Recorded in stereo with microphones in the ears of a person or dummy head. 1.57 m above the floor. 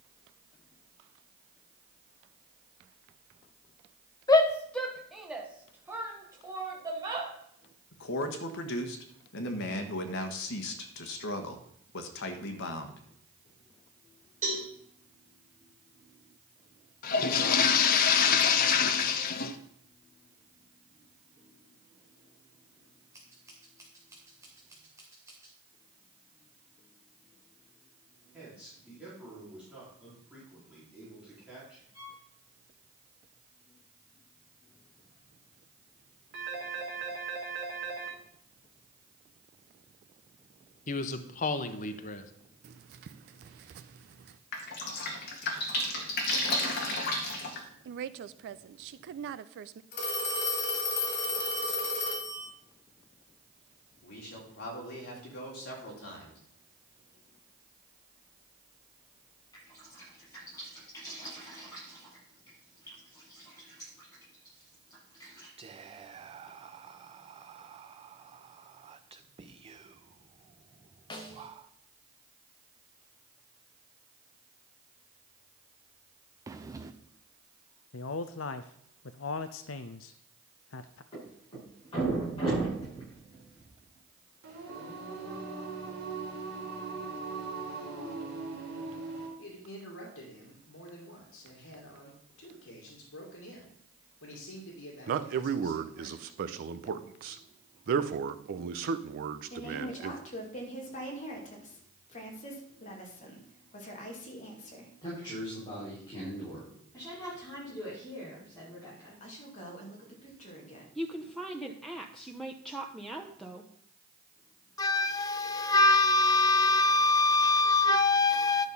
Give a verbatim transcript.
Mister Penis, turn toward the map. The cords were produced, and the man who had now ceased to struggle was tightly bound. Hence, the emperor was not unfrequently able to catch him. He was appallingly dressed. In Rachel's presence, she could not have first... We shall probably have to go several times. The old life, with all its stains, had passed. It interrupted him more than once, and had on two occasions broken in, when he seemed to be about... Not every word is of special importance. Therefore, only certain words the demand... The name which ought to have been his by inheritance, Frances Levison, was her icy answer. Pictures about a candor. I shan't have time to do it here, said Rebecca. I shall go and look at the picture again. You can find an axe. You might chop me out, though.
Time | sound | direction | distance
4.3 | a shout | 20° left (ahead or behind) | 0.8 m
7.9 | a man speaking | 65° left (ahead or behind) | 1.6 m
14.4 | a cowbell | 40° right (ahead or behind) | 3.5 m
17.0 | a toilet flushing | 55° left (ahead or behind) | 1.0 m
23.1 | scissors | 15° right (ahead or behind) | 2.5 m
28.3 | a man speaking | 5° right (ahead or behind) | 4.5 m
31.9 | a violin | 30° left (ahead or behind) | 8 m
36.3 | a phone ringing | 70° right (ahead or behind) | 3 m
40.9 | a man speaking | 50° left (ahead or behind) | 0.9 m
42.6 | writing | 50° right (ahead or behind) | 0.6 m
44.5 | dripping | 50° left (ahead or behind) | 1.9 m
47.9 | a woman speaking | 60° right (ahead or behind) | 0.6 m
49.9 | a phone ringing | 50° left (ahead or behind) | 3 m
54.0 | a man speaking | 50° left (ahead or behind) | 3.5 m
59.5 | dripping | 15° left (ahead or behind) | 6.5 m
65.6 | whispering | 30° right (ahead or behind) | 1.0 m
71.1 | a snare drum | 25° left (ahead or behind) | 1.4 m
76.5 | breathing | 20° right (ahead or behind) | 0.6 m
77.9 | a man speaking | 65° left (ahead or behind) | 0.5 m
81.1 | a thud | 25° left (ahead or behind) | 7.5 m
84.4 | singing | 60° right (ahead or behind) | 3.5 m
89.4 | a man speaking | 75° left (ahead or behind) | 2.5 m
95.1 | a man speaking | 50° right (ahead or behind) | 0.8 m
99.5 | a woman speaking | 35° left (ahead or behind) | 2.5 m
105.0 | a man speaking | 25° left (ahead or behind) | 4 m
106.9 | a woman speaking | 20° left (ahead or behind) | 5 m
109.2 | a woman speaking | 35° left (ahead or behind) | 2.5 m
111.0 | a woman speaking | 5° left (ahead or behind) | 0.9 m
114.8 | a flute | 25° left (ahead or behind) | 0.6 m